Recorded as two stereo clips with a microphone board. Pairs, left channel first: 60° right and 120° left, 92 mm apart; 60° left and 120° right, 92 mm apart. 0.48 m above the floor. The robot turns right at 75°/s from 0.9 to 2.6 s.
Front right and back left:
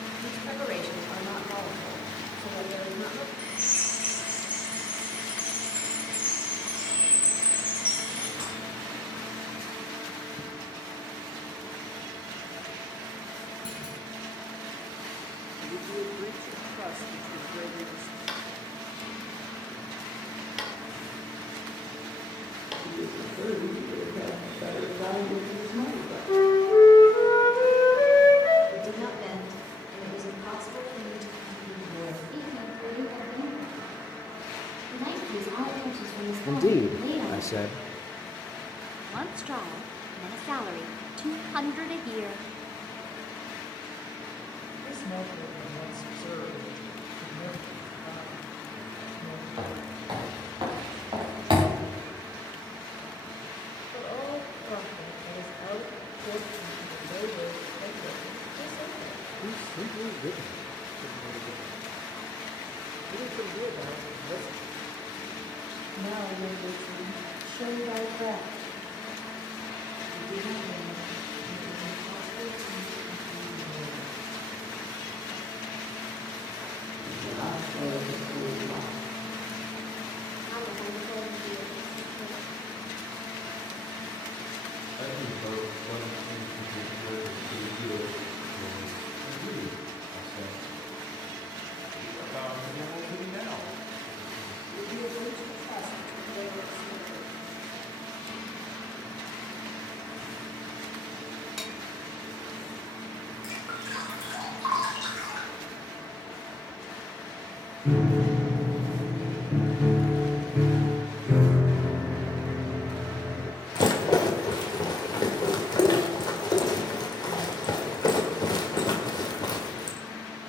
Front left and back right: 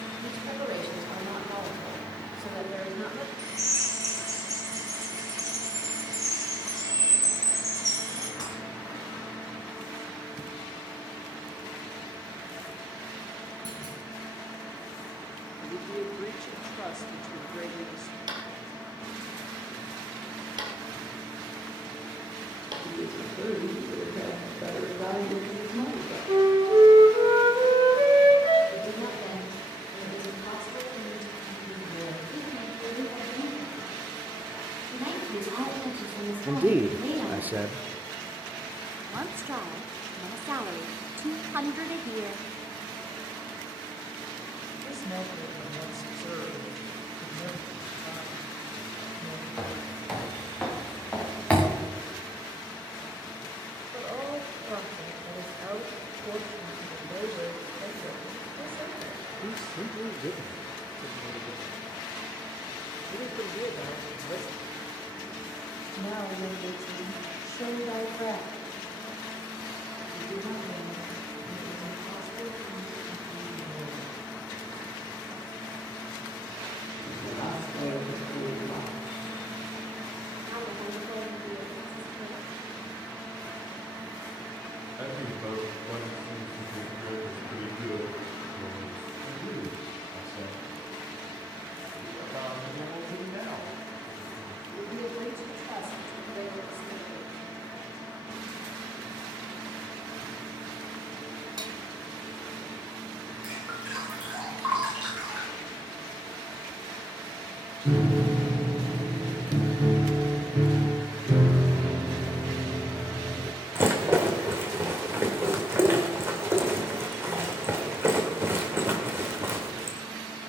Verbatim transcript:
Each preparation are not volatile, so that there is not much. It would be a breach of trust if the greater it's a thirty, you would have had better value for this money. But it did not bend, and it was impossible for me to continue more. Indeed, I said. Month's trial, and a salary, two hundred a year. This method of once served. Simply written. What is the idea about this? Now, number two, show thy craft. You do not know, it is impossible to continue more. The last day of the school is long. How was I going to do it? I think about one thing to do with the video.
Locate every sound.
0.2 s a woman speaking: 150° right, 2.5 m; by 3.3 s 20° right, 2.5 m
3.4 s a drill: 165° right, 3.5 m
8.4 s breaking glass: 105° left, 5 m
13.7 s a clunk: 160° right, 4 m
15.6 s a woman speaking: 135° left, 0.8 m
18.3 s tapping: 155° right, 3 m
22.7 s a woman speaking: 170° left, 1.8 m
26.3 s a flute: 100° right, 2 m
28.7 s a woman speaking: 35° left, 5.5 m
32.3 s a woman speaking: 130° left, 8 m
34.9 s a woman speaking: 170° left, 4 m
36.5 s a man speaking: 65° right, 0.8 m
39.1 s a woman speaking: 170° right, 0.8 m
44.8 s a woman speaking: 30° right, 2 m
49.6 s footsteps: 150° left, 6 m; by 51.7 s 130° left, 5.5 m
53.9 s a woman speaking: 55° right, 1.9 m
59.4 s a man speaking: 15° right, 0.8 m
63.1 s a man speaking: 100° left, 1.3 m
66.0 s a woman speaking: 105° left, 3 m
70.1 s a woman speaking: 160° left, 5.5 m
77.0 s a woman speaking: 75° left, 5 m
80.5 s a woman speaking: 100° right, 1.7 m
85.0 s a man speaking: 55° right, 3 m
89.2 s a man speaking: 110° left, 2 m
92.0 s a man speaking: 170° right, 2.5 m
94.7 s a woman speaking: 55° right, 3.5 m
101.6 s a bell: 155° right, 0.8 m
103.4 s dripping: 165° left, 8 m
107.8 s a piano: 175° right, 1.7 m
113.8 s a rattle: 65° right, 2.0 m